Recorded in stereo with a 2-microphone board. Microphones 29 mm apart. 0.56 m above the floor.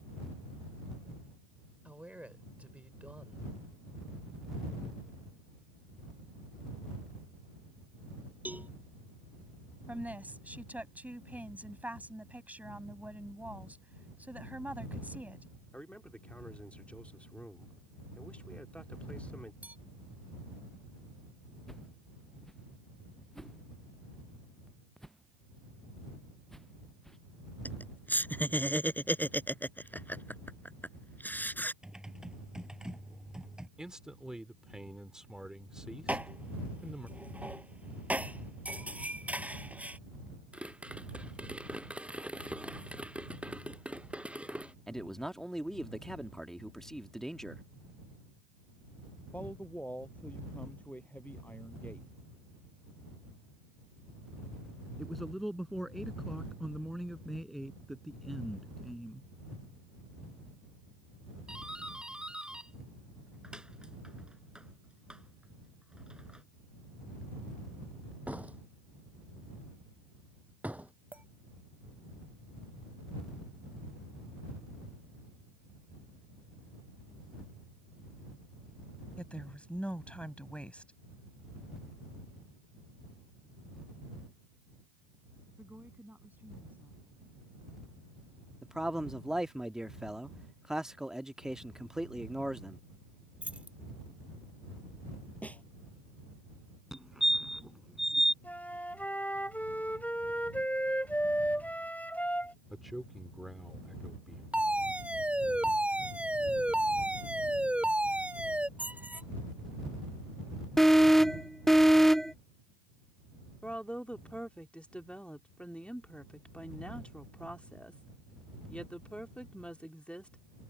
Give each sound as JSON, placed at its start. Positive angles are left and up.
{"t": 1.9, "sound": "a man speaking", "side_deg": -50}
{"t": 8.4, "sound": "a cowbell", "side_deg": -75}
{"t": 9.9, "sound": "a woman speaking", "side_deg": -60}
{"t": 15.7, "sound": "a man speaking", "side_deg": 50}
{"t": 19.6, "sound": "a bell", "side_deg": -60}
{"t": 21.7, "sound": "a whoosh", "side_deg": 15}
{"t": 27.6, "sound": "laughter", "side_deg": 85}
{"t": 31.8, "sound": "typing on a keyboard", "side_deg": -25}
{"t": 33.8, "sound": "a man speaking", "side_deg": -25}
{"t": 36.1, "sound": "dishes clattering", "side_deg": -55}
{"t": 40.5, "sound": "a pop", "side_deg": -45}
{"t": 44.9, "sound": "a man speaking", "side_deg": 15}
{"t": 49.3, "sound": "a man speaking", "side_deg": 65}
{"t": 55.0, "sound": "a man speaking", "side_deg": 5}
{"t": 61.5, "sound": "a doorbell", "side_deg": -30}
{"t": 68.3, "sound": "a door slam", "side_deg": -55}
{"t": 71.1, "sound": "a clink", "side_deg": -70}
{"t": 79.2, "sound": "a woman speaking", "side_deg": 40}
{"t": 85.6, "sound": "a woman speaking", "side_deg": -80}
{"t": 88.6, "sound": "a man speaking", "side_deg": -15}
{"t": 93.4, "sound": "keys jangling", "side_deg": -50}
{"t": 95.4, "sound": "a snare drum", "side_deg": 55}
{"t": 96.9, "sound": "a fire alarm", "side_deg": -10}
{"t": 98.4, "sound": "a flute", "side_deg": 60}
{"t": 102.7, "sound": "a man speaking", "side_deg": -5}
{"t": 104.5, "sound": "a fire alarm", "side_deg": -45}
{"t": 108.8, "sound": "a squeak", "side_deg": -60}
{"t": 110.8, "sound": "an alarm", "side_deg": 10}
{"t": 113.6, "sound": "a woman speaking", "side_deg": 45}